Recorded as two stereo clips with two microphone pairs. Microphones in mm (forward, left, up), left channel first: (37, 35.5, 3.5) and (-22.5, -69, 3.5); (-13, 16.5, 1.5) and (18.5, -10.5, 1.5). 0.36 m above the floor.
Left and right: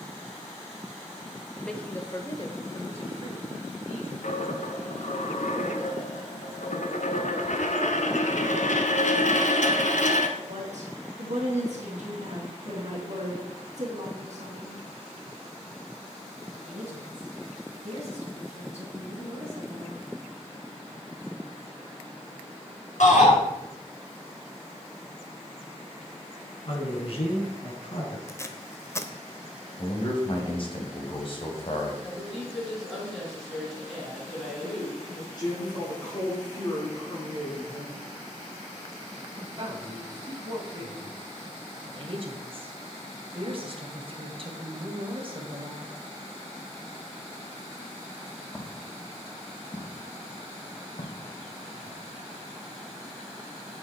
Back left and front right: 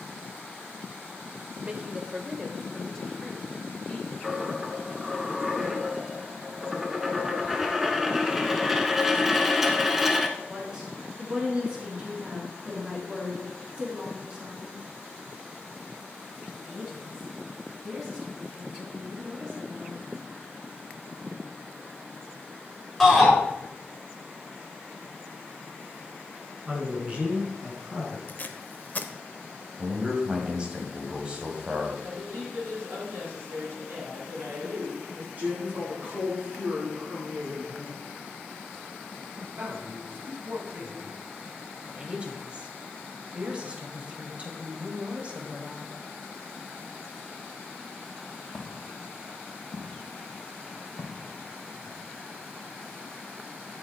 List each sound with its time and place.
1.6 s a woman speaking: 30° right, 1.2 m; by 4.1 s 80° left, 2.5 m
4.2 s a dropped coin: 45° left, 1.0 m
10.4 s a woman speaking: 100° right, 4 m
16.5 s a woman speaking: 95° right, 2.5 m
23.0 s a shout: 55° left, 4.5 m
26.6 s a man speaking: 25° left, 3.5 m
28.3 s tape being pulled: 120° left, 0.8 m
29.8 s a man speaking: 25° left, 2.5 m
32.0 s a woman speaking: 30° right, 5 m
35.4 s a woman speaking: 5° left, 5 m
39.3 s a man speaking: 65° right, 2.5 m
41.8 s a woman speaking: 95° right, 1.9 m
48.5 s footsteps: 135° left, 2 m; by 52.0 s 80° left, 2.5 m